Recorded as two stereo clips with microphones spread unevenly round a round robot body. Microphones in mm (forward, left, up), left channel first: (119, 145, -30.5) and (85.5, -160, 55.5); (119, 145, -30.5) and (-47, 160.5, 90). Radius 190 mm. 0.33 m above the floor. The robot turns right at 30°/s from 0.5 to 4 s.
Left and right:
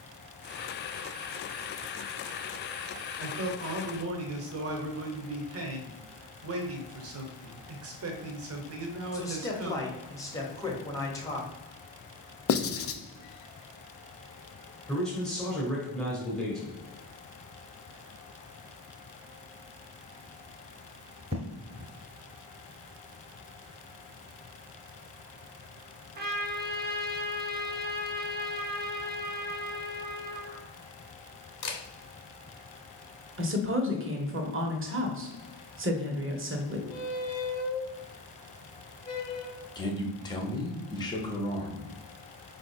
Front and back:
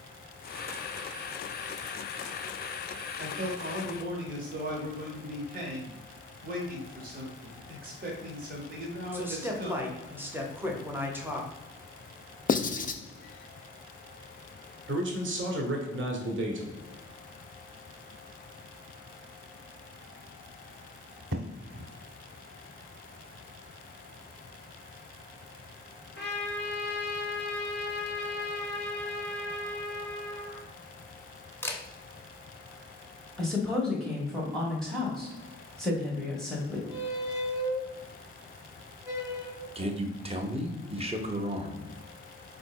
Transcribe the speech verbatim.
I felt all the morning as though I were going to be paying, waiting for something, expecting something, and now so it's step light and step quick when I talk. Her Richmond sought a recognizable data. I suppose it came from Onyx House, said Henrietta simply. Can't you tell me? He shook her arm.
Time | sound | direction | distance
3.2 | a man speaking | 135° right | 0.9 m
9.1 | a man speaking | 40° left | 1.0 m
12.5 | writing | 35° left | 0.6 m
14.9 | a man speaking | 145° left | 1.4 m
21.3 | an explosion | 170° right | 0.6 m
26.1 | a trumpet | 35° right | 1.0 m
31.6 | a camera shutter | 65° left | 1.1 m
33.4 | a woman speaking | 40° right | 1.1 m
36.9 | a squeak | 70° left | 1.5 m
39.8 | a man speaking | 70° left | 0.9 m